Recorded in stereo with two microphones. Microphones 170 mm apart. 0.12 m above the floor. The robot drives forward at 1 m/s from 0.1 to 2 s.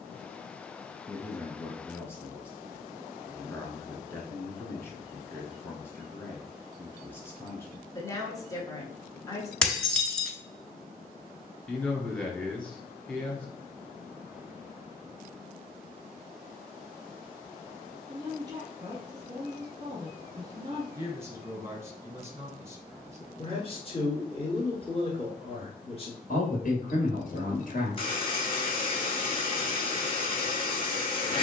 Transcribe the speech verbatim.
It isn't what it else is. Regarding the death and information he created for Mister Gray, to his astonishment. But now it's different. I'm... Do you know who that is? He asked. The young Jack, right? The boy you called. You cannot hear Missus Robards. You must not be surprised. Perhaps to a little political art, which is... All the big criminals are on the track.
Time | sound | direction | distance
1.1 | a man speaking | 15° left (ahead or behind) | 1.1 m
8.0 | a woman speaking | 20° left (ahead or behind) | 1.5 m
9.6 | dishes clattering | 5° left (ahead or behind) | 1.1 m
11.7 | a man speaking | 5° left (ahead or behind) | 1.5 m
18.1 | a woman speaking | 25° right (ahead or behind) | 2 m
20.9 | a man speaking | 15° right (ahead or behind) | 2.0 m
23.4 | a man speaking | 40° left (ahead or behind) | 1.5 m
26.3 | a man speaking | 60° left (ahead or behind) | 2 m
28.0 | a buzzer | 35° left (ahead or behind) | 2 m